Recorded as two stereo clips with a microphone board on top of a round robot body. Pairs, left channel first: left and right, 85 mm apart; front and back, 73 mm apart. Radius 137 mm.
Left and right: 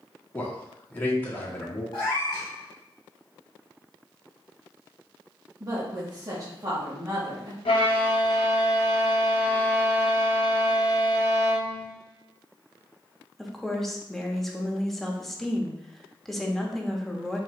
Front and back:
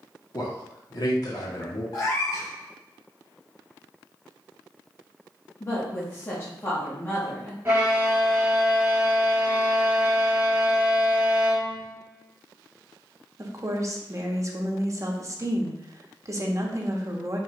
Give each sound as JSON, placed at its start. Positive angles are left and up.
{"t": 0.3, "sound": "a man speaking", "azimuth_deg": 25, "distance_m": 1.6}
{"t": 1.9, "sound": "a cat meowing", "azimuth_deg": 45, "distance_m": 1.5}
{"t": 5.6, "sound": "a woman speaking", "azimuth_deg": -50, "distance_m": 1.3}
{"t": 7.7, "sound": "a violin", "azimuth_deg": 110, "distance_m": 0.9}
{"t": 13.4, "sound": "a woman speaking", "azimuth_deg": 175, "distance_m": 1.0}